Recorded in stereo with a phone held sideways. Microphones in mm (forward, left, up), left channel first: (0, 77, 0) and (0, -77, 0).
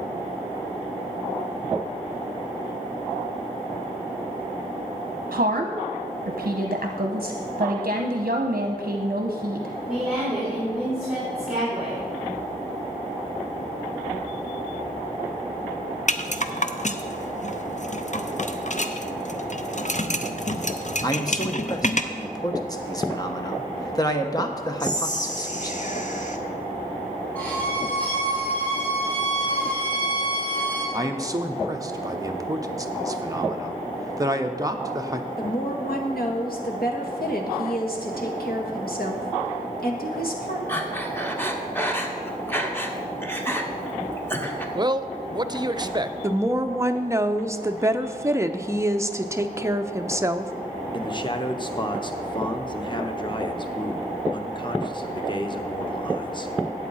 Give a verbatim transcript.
Harm? Repeated the echoes, but again the young man paid no heed. We landed in Windsmith, Skagway. I am so impressed with the importance of these phenomena that I adopt the hypothesis which I am so impressed by the importance of these phenomena that I adopt the hypothesis. The more one knows, the better fitted he is to take care of himself and do his part. Well, what do you expect? The more one knows, the better fitted he is to take care of himself. In the shadowed spots, fawns and hamadryads woo, unconscious of the gaze of mortal eyes.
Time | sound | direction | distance
5.3 | a woman speaking | 65° right (ahead or behind) | 0.8 m
9.9 | a woman speaking | 5° right (ahead or behind) | 4 m
16.1 | a rattle | 50° left (ahead or behind) | 0.6 m
21.0 | a man speaking | 25° left (ahead or behind) | 0.9 m
24.8 | whispering | 55° left (ahead or behind) | 1.1 m
27.4 | a violin | 10° left (ahead or behind) | 4 m
30.9 | a man speaking | 25° right (ahead or behind) | 0.7 m
35.4 | a woman speaking | 75° left (ahead or behind) | 1.6 m
40.7 | breathing | 15° left (ahead or behind) | 1.1 m
44.8 | a man speaking | 25° right (ahead or behind) | 0.5 m
46.2 | a woman speaking | 20° right (ahead or behind) | 0.6 m
50.9 | a man speaking | 30° left (ahead or behind) | 0.9 m